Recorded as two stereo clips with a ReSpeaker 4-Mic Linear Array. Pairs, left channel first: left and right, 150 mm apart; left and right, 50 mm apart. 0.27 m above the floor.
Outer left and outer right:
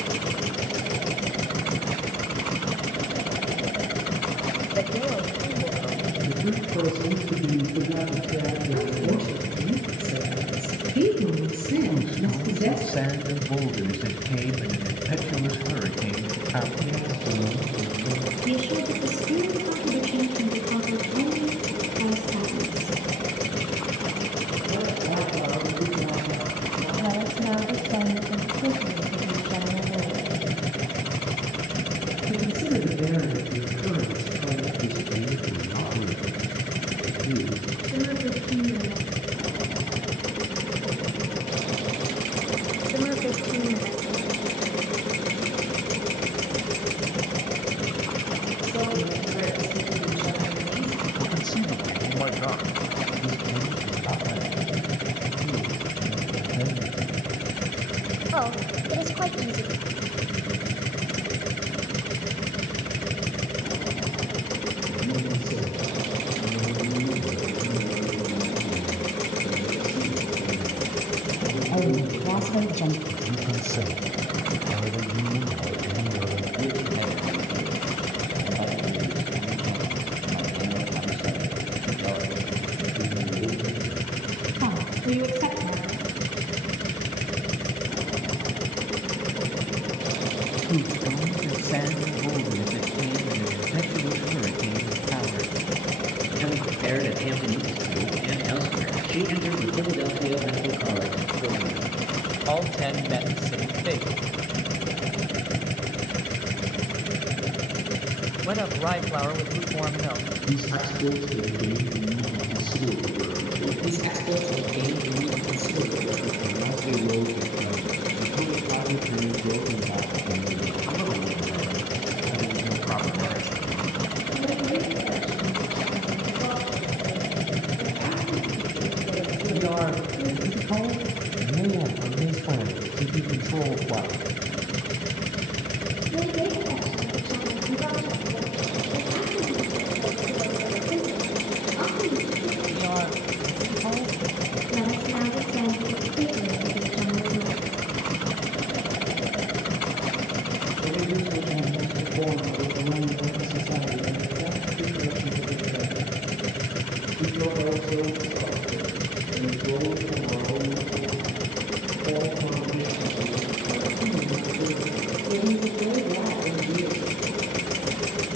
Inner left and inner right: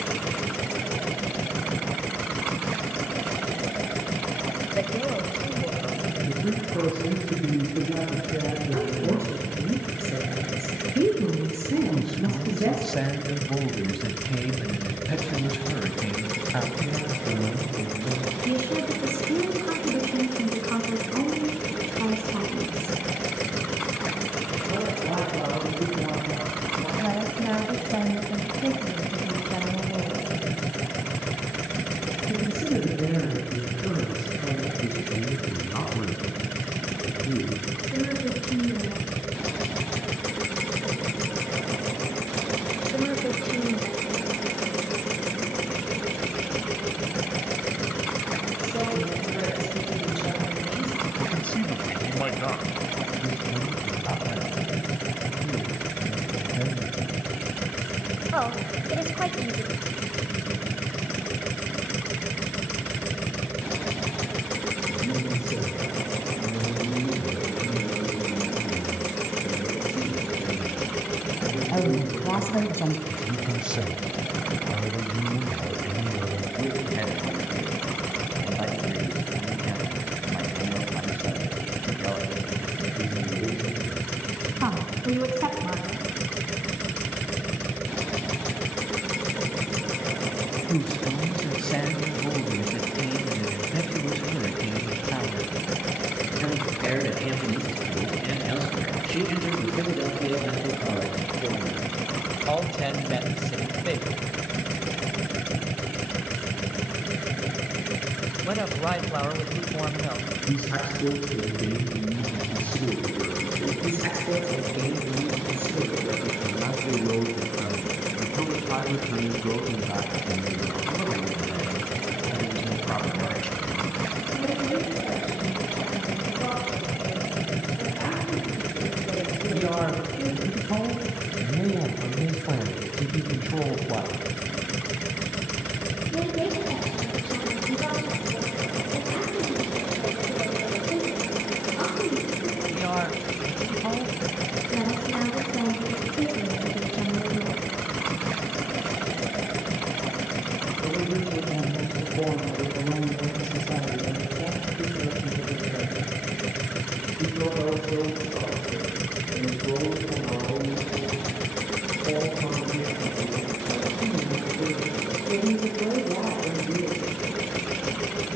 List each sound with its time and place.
4.7 s a woman speaking: 15° left (ahead or behind), 1.5 m
6.3 s a man speaking: 30° right (ahead or behind), 4.5 m
8.7 s a woman speaking: 75° right (ahead or behind), 5 m
11.9 s a man speaking: 10° left (ahead or behind), 2 m
16.8 s a man speaking: 60° right (ahead or behind), 4 m
18.4 s a woman speaking: 50° right (ahead or behind), 2.5 m
24.7 s a man speaking: 65° right (ahead or behind), 6.5 m
27.0 s a woman speaking: 30° right (ahead or behind), 1.9 m
32.3 s a man speaking: 10° right (ahead or behind), 4 m
34.8 s a man speaking: 60° left (ahead or behind), 2.5 m
37.9 s a woman speaking: 10° right (ahead or behind), 4 m
42.9 s a woman speaking: 5° left (ahead or behind), 1.6 m
48.6 s a woman speaking: 10° right (ahead or behind), 8.5 m
51.2 s a man speaking: 30° left (ahead or behind), 1.1 m
53.2 s a man speaking: 30° left (ahead or behind), 1.6 m
58.3 s a woman speaking: 25° right (ahead or behind), 1.0 m
64.9 s a man speaking: 55° left (ahead or behind), 5.5 m
71.7 s a woman speaking: 50° left (ahead or behind), 2.0 m
73.1 s a man speaking: 20° right (ahead or behind), 1.0 m
76.6 s a man speaking: 45° right (ahead or behind), 2.5 m
83.0 s a man speaking: 15° right (ahead or behind), 6.5 m
84.6 s a woman speaking: 55° right (ahead or behind), 2.5 m
90.7 s a man speaking: 15° left (ahead or behind), 2.0 m
96.4 s a man speaking: 10° right (ahead or behind), 4.5 m
102.5 s a man speaking: centre (ahead or behind), 1.1 m
108.5 s a man speaking: 5° right (ahead or behind), 1.0 m
110.5 s a man speaking: 30° left (ahead or behind), 3.5 m
113.8 s a man speaking: 45° right (ahead or behind), 5 m
116.4 s a man speaking: 65° right (ahead or behind), 2.5 m
120.9 s a man speaking: 20° left (ahead or behind), 2.5 m
124.3 s a woman speaking: 35° left (ahead or behind), 8.5 m
129.5 s a man speaking: 25° right (ahead or behind), 1.7 m
136.1 s a woman speaking: 25° right (ahead or behind), 5.5 m
142.7 s a man speaking: 35° right (ahead or behind), 1.3 m
144.7 s a woman speaking: 10° left (ahead or behind), 3.5 m
150.8 s a man speaking: 75° right (ahead or behind), 6 m
157.2 s a man speaking: 70° right (ahead or behind), 9.5 m
164.0 s a woman speaking: 80° right, 7 m